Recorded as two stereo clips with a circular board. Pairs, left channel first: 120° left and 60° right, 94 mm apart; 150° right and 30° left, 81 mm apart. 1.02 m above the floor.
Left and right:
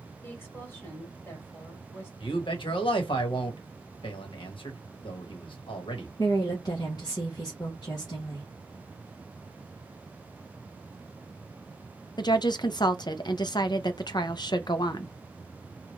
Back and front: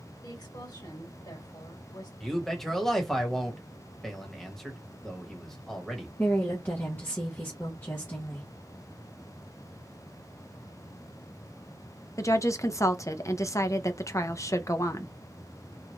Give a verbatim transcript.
The expulsion, therefore, was... You bet your life I won't, Balin answered, though he was already... Mary looked at him to see if he spoke jestingly. The judges consulted and decided that the trial should go on.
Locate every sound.
0.2 s a woman speaking: straight behind, 2 m
2.2 s a man speaking: 125° left, 1.3 m
6.2 s a woman speaking: 150° left, 1.0 m
12.2 s a woman speaking: 160° left, 0.6 m